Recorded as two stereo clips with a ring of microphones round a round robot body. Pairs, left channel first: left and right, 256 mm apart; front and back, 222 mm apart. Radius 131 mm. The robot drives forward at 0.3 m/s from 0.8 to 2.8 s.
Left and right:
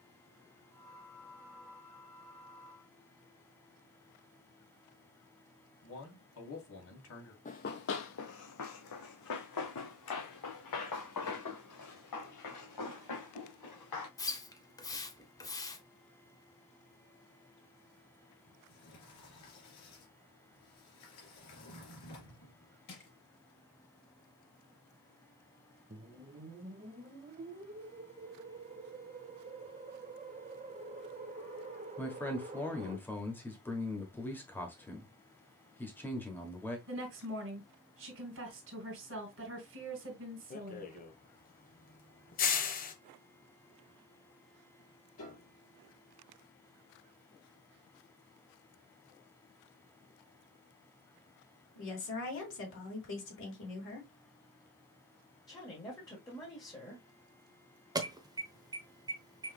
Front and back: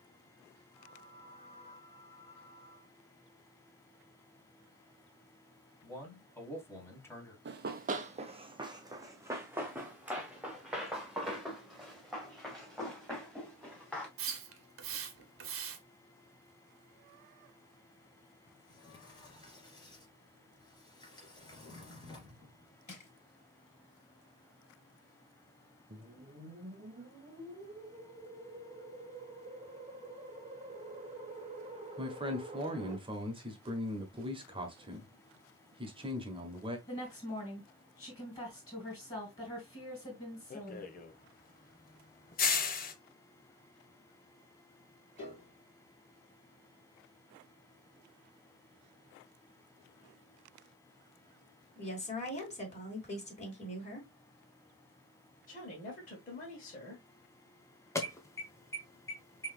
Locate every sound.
5.8 s a man speaking: 75° left, 2.5 m
7.5 s running footsteps: 150° left, 0.6 m; by 14.1 s 85° left, 3.5 m
14.2 s a splash: 165° left, 1.1 m
18.5 s a sliding door: 70° left, 2.5 m
22.9 s crushing: 55° left, 4 m
25.9 s a whoosh: 135° right, 0.9 m
32.0 s a man speaking: 160° left, 1.4 m
36.9 s a woman speaking: 65° right, 2.5 m
40.5 s a rattle: 40° left, 1.0 m
45.2 s a piano: 60° left, 3 m
51.8 s a woman speaking: 55° left, 4 m
55.5 s a woman speaking: 25° left, 1.9 m
58.0 s an alarm: 50° right, 1.0 m